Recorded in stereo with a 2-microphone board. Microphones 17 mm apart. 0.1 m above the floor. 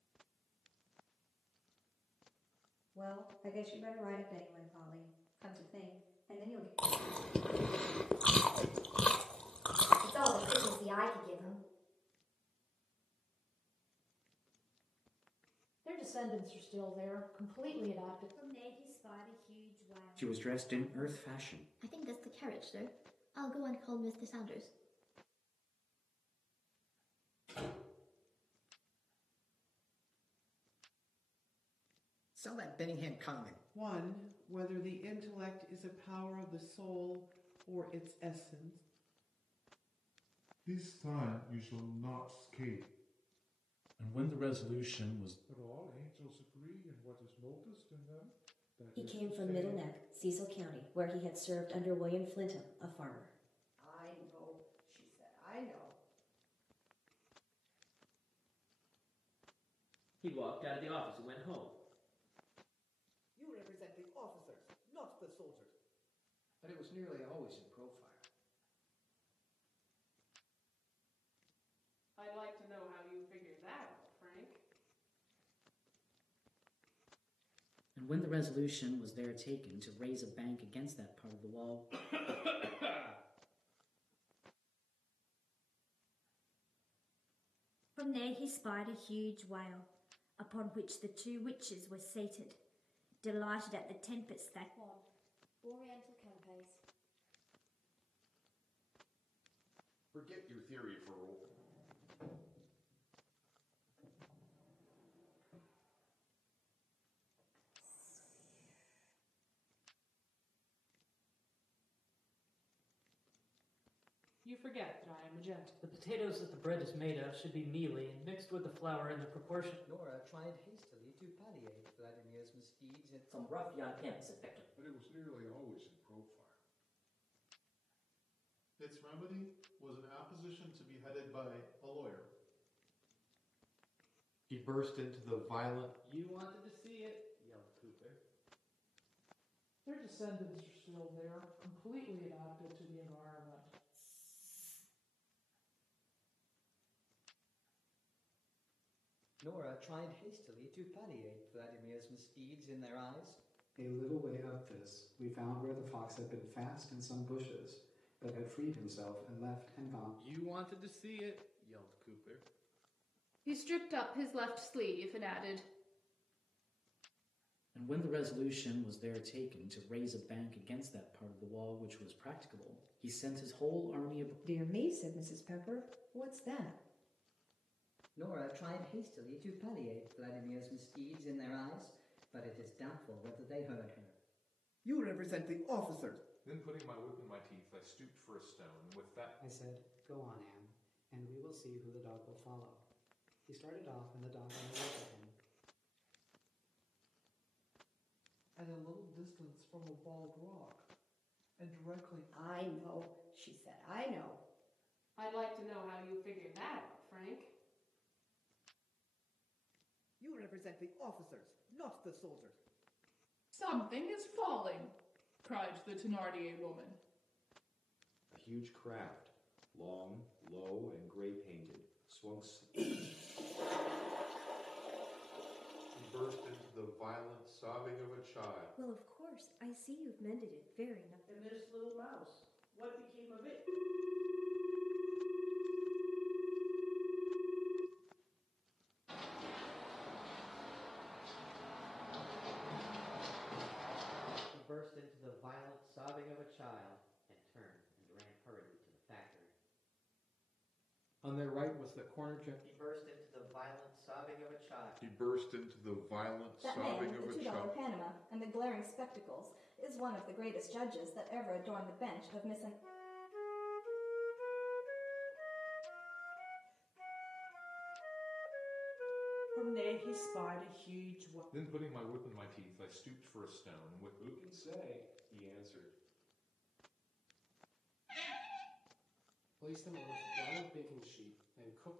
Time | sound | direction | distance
3.0 | a woman speaking | 40° right (ahead or behind) | 5 m
6.8 | chewing | 70° left (ahead or behind) | 1.0 m
10.0 | a woman speaking | 5° right (ahead or behind) | 7.5 m
15.8 | a woman speaking | 40° right (ahead or behind) | 6.5 m
18.4 | a woman speaking | 5° left (ahead or behind) | 7 m
20.2 | a man speaking | 5° right (ahead or behind) | 1.4 m
21.8 | a woman speaking | 15° right (ahead or behind) | 2.0 m
27.5 | a door slam | 55° right (ahead or behind) | 6.5 m
32.4 | a man speaking | 10° left (ahead or behind) | 1.3 m
33.8 | a woman speaking | 40° right (ahead or behind) | 2.5 m
40.7 | a man speaking | 25° left (ahead or behind) | 2.5 m
44.0 | a man speaking | 35° left (ahead or behind) | 1.5 m
45.5 | a man speaking | 20° left (ahead or behind) | 3.5 m
49.0 | a woman speaking | 40° right (ahead or behind) | 3 m
53.8 | a woman speaking | 25° right (ahead or behind) | 6 m
60.2 | a man speaking | 30° right (ahead or behind) | 1.9 m
63.4 | a man speaking | 10° left (ahead or behind) | 2.5 m
66.6 | a man speaking | 25° right (ahead or behind) | 3 m
72.2 | a woman speaking | 20° right (ahead or behind) | 6 m
78.0 | a man speaking | 5° right (ahead or behind) | 1.3 m
81.9 | a cough | 15° right (ahead or behind) | 2.5 m
88.0 | a woman speaking | 5° right (ahead or behind) | 1.1 m
94.8 | a woman speaking | 10° left (ahead or behind) | 5 m
100.1 | a man speaking | 70° right (ahead or behind) | 3 m
101.4 | a sliding door | 55° right (ahead or behind) | 2 m
107.8 | whispering | 25° left (ahead or behind) | 1.7 m
114.5 | a woman speaking | 30° right (ahead or behind) | 3 m
115.8 | a man speaking | 5° right (ahead or behind) | 4 m
119.8 | a man speaking | centre (ahead or behind) | 4.5 m
123.3 | a man speaking | 30° right (ahead or behind) | 6.5 m
124.8 | a man speaking | 5° right (ahead or behind) | 2.5 m
128.8 | a man speaking | 30° right (ahead or behind) | 4.5 m
134.5 | a man speaking | 15° left (ahead or behind) | 3 m
136.0 | a man speaking | 45° right (ahead or behind) | 2.5 m
139.9 | a woman speaking | 30° right (ahead or behind) | 3.5 m
143.9 | a hiss | 5° left (ahead or behind) | 6 m
149.4 | a man speaking | 55° right (ahead or behind) | 2.5 m
153.8 | a man speaking | 20° right (ahead or behind) | 5 m
160.2 | a man speaking | 20° right (ahead or behind) | 1.5 m
163.5 | a woman speaking | 45° right (ahead or behind) | 1.5 m
167.8 | a man speaking | 15° right (ahead or behind) | 2 m
174.4 | a woman speaking | 45° right (ahead or behind) | 2.5 m
178.2 | a man speaking | 10° right (ahead or behind) | 2.0 m
184.8 | a man speaking | 5° left (ahead or behind) | 1.5 m
186.4 | a man speaking | 50° right (ahead or behind) | 5 m
189.4 | a man speaking | centre (ahead or behind) | 3 m
194.5 | scissors | 35° right (ahead or behind) | 7.5 m
198.6 | a woman speaking | 75° right (ahead or behind) | 5.5 m
202.3 | a woman speaking | 35° right (ahead or behind) | 2.5 m
205.2 | a woman speaking | 5° left (ahead or behind) | 6 m
210.2 | a man speaking | 25° right (ahead or behind) | 1.4 m
213.5 | a woman speaking | 5° right (ahead or behind) | 2 m
218.3 | a man speaking | centre (ahead or behind) | 2.5 m
222.7 | a toilet flushing | 25° right (ahead or behind) | 1.6 m
225.9 | a man speaking | 5° right (ahead or behind) | 5 m
228.8 | a woman speaking | 10° right (ahead or behind) | 2.0 m
231.3 | a woman speaking | 10° right (ahead or behind) | 4.5 m
233.7 | a ringtone | 20° right (ahead or behind) | 1.0 m
239.1 | running footsteps | 15° right (ahead or behind) | 4 m
244.5 | a man speaking | 65° right (ahead or behind) | 3 m
251.2 | a man speaking | 55° right (ahead or behind) | 2 m
252.6 | a man speaking | 30° right (ahead or behind) | 6.5 m
255.0 | a man speaking | 25° right (ahead or behind) | 1.4 m
256.6 | a woman speaking | 20° right (ahead or behind) | 4 m
262.8 | a flute | 25° left (ahead or behind) | 0.9 m
269.6 | a woman speaking | 60° right (ahead or behind) | 2.5 m
271.5 | a man speaking | 55° right (ahead or behind) | 2.5 m
274.2 | a man speaking | 20° right (ahead or behind) | 6 m
278.1 | a squeak | 30° left (ahead or behind) | 0.9 m
279.6 | a man speaking | 70° right (ahead or behind) | 5 m